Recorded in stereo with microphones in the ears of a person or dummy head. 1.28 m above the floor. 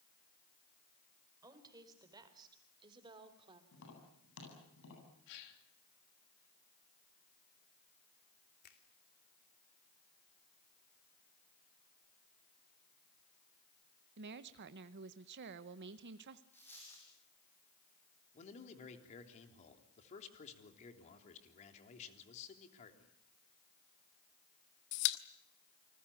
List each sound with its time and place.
1.4 s a woman speaking: 20° right (ahead or behind), 4.5 m; by 3.6 s 30° right (ahead or behind), 3 m
3.7 s tapping: 75° left (ahead or behind), 9 m
5.3 s a gasp: 60° left (ahead or behind), 3 m
8.6 s a finger snap: 50° left (ahead or behind), 2.5 m
14.2 s a woman speaking: 55° right (ahead or behind), 0.9 m
16.5 s a dropped coin: 15° left (ahead or behind), 5 m
18.3 s a man speaking: 35° left (ahead or behind), 3.5 m
24.9 s a pop: 55° left (ahead or behind), 1.3 m